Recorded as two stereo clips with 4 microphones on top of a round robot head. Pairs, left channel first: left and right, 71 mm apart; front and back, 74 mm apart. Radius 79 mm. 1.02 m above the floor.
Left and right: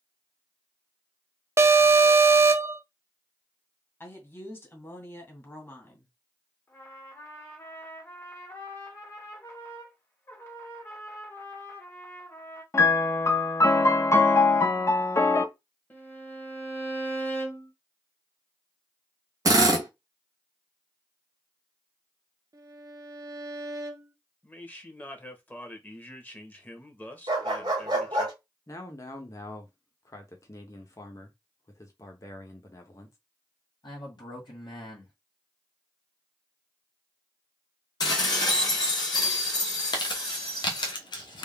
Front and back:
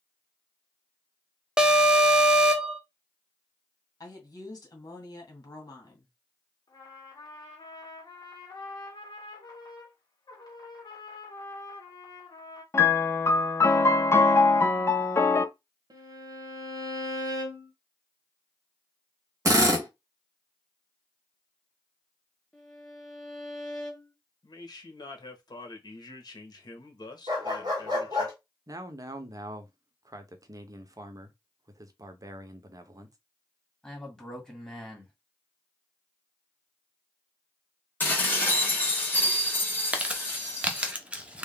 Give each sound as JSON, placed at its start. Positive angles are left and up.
{"t": 1.6, "sound": "an alarm", "azimuth_deg": -105, "distance_m": 0.7}
{"t": 4.0, "sound": "a woman speaking", "azimuth_deg": 35, "distance_m": 2.0}
{"t": 6.7, "sound": "a trumpet", "azimuth_deg": 35, "distance_m": 1.4}
{"t": 12.7, "sound": "a piano", "azimuth_deg": 50, "distance_m": 0.7}
{"t": 15.9, "sound": "a violin", "azimuth_deg": 155, "distance_m": 1.2}
{"t": 19.4, "sound": "a drill", "azimuth_deg": -130, "distance_m": 1.3}
{"t": 22.5, "sound": "a violin", "azimuth_deg": -80, "distance_m": 1.0}
{"t": 24.4, "sound": "a man speaking", "azimuth_deg": 25, "distance_m": 1.4}
{"t": 27.3, "sound": "a dog barking", "azimuth_deg": -130, "distance_m": 1.1}
{"t": 28.7, "sound": "a man speaking", "azimuth_deg": 140, "distance_m": 0.9}
{"t": 33.8, "sound": "a man speaking", "azimuth_deg": 85, "distance_m": 2.0}
{"t": 38.0, "sound": "dishes clattering", "azimuth_deg": 65, "distance_m": 1.8}
{"t": 39.9, "sound": "crumpling", "azimuth_deg": 105, "distance_m": 0.9}